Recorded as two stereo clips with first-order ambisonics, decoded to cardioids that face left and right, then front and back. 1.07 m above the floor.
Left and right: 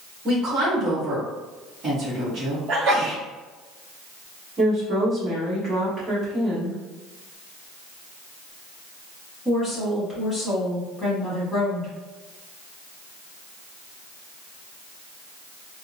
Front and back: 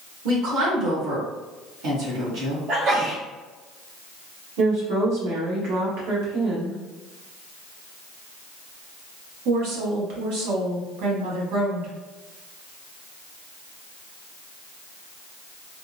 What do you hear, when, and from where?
0.2 s a woman speaking: 150° right, 1.8 m
2.7 s a sneeze: 135° right, 1.5 m
4.6 s a woman speaking: 165° right, 1.5 m
9.4 s a woman speaking: 175° left, 1.5 m